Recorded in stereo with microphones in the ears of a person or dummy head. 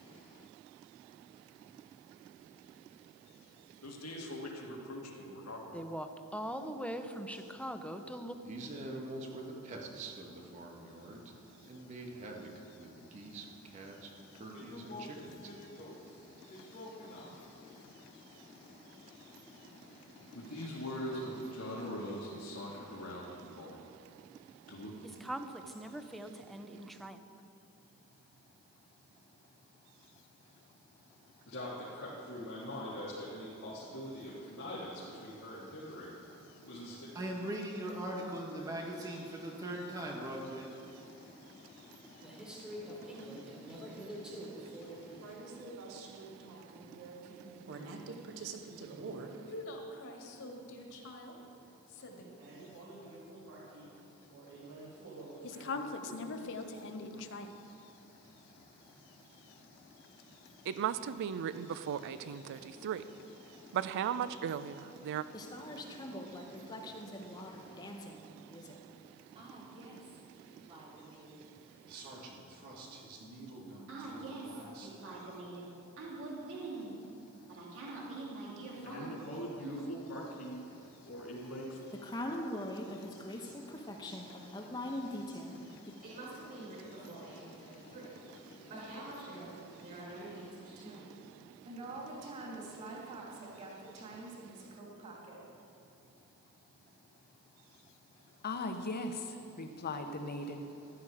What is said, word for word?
Those deeds for which you reproach me were not. They walked all the way from Chicago to look. These animals were the pests of the farmyards and made havoc with geese, cats, turkeys, and chickens. With these words, John arose and sauntered around the hall. His conflicts never failed to end in triumph. John had cut through my mind as to any possibility of connivance between her and Hillary. Was I am reading your article in the magazine for the third time, Roland. The history of England had never hitherto before the partisan Austrian talking European or an active participant in the war. Do not cry so, dear child, said the His conflicts never failed to end in triumph. It must have been written before eighteen thirty-three, but how much earlier there are... The scholars trembled like reflections in water dancing in the blizzard. Ah, yes, replied the maiden. The sergeant thrust his needle gun. Ah, yes, replied the maiden. I would willingly, but I cannot leave my dear father. And the most beautiful marquis, or in life. The crowning glory of his graceful perfection of outline and detail. It must have been written before eighteen thirty-three, but how much and all the time the sly fox had got the Times in his coat pocket. Ah, yes, replied the maiden.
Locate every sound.
3.8 s a man speaking: 85° left, 2.5 m
5.7 s a woman speaking: 5° left (ahead or behind), 0.8 m
8.4 s a man speaking: 35° right (ahead or behind), 2 m
14.5 s a man speaking: 45° left (ahead or behind), 2.5 m
20.3 s a man speaking: 80° left, 1.8 m
25.0 s a woman speaking: centre (ahead or behind), 0.7 m
31.4 s a man speaking: 70° left (ahead or behind), 3 m
37.1 s a man speaking: 15° right (ahead or behind), 1.5 m
42.2 s a man speaking: centre (ahead or behind), 4 m
45.2 s a woman speaking: 80° right, 3.5 m
47.7 s a man speaking: 75° right (ahead or behind), 1.9 m
49.5 s a woman speaking: 70° left (ahead or behind), 2.5 m
52.4 s a man speaking: 70° right (ahead or behind), 3.5 m
55.4 s a woman speaking: 75° left (ahead or behind), 1.1 m
60.6 s a woman speaking: 65° right (ahead or behind), 0.6 m
65.3 s a woman speaking: 30° left (ahead or behind), 1.6 m
69.3 s a woman speaking: 25° right (ahead or behind), 3.5 m
71.9 s a man speaking: 45° right (ahead or behind), 3.5 m
73.9 s a woman speaking: 65° right (ahead or behind), 2.5 m
78.8 s a man speaking: 85° left, 3.5 m
81.9 s a woman speaking: 30° left (ahead or behind), 1.1 m
86.0 s a woman speaking: 50° right (ahead or behind), 4.5 m
91.7 s a woman speaking: 40° right (ahead or behind), 3 m
98.4 s a woman speaking: 50° left (ahead or behind), 1.0 m